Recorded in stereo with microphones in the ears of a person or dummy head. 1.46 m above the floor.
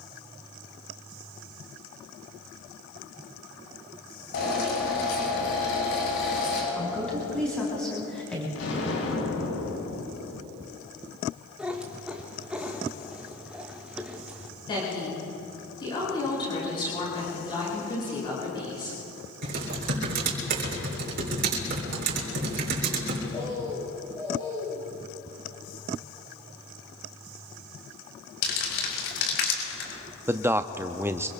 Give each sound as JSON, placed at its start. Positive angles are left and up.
{"t": 4.3, "sound": "a drill", "side_deg": 65, "distance_m": 6.5}
{"t": 6.8, "sound": "a woman speaking", "side_deg": 5, "distance_m": 5.5}
{"t": 8.6, "sound": "an explosion", "side_deg": 85, "distance_m": 4.0}
{"t": 11.6, "sound": "a cat meowing", "side_deg": -10, "distance_m": 1.3}
{"t": 14.7, "sound": "a woman speaking", "side_deg": 30, "distance_m": 7.0}
{"t": 19.4, "sound": "typing on a keyboard", "side_deg": -55, "distance_m": 3.5}
{"t": 23.3, "sound": "a bird", "side_deg": 25, "distance_m": 5.0}
{"t": 28.4, "sound": "crumpling", "side_deg": 80, "distance_m": 5.0}
{"t": 30.3, "sound": "a man speaking", "side_deg": -10, "distance_m": 0.5}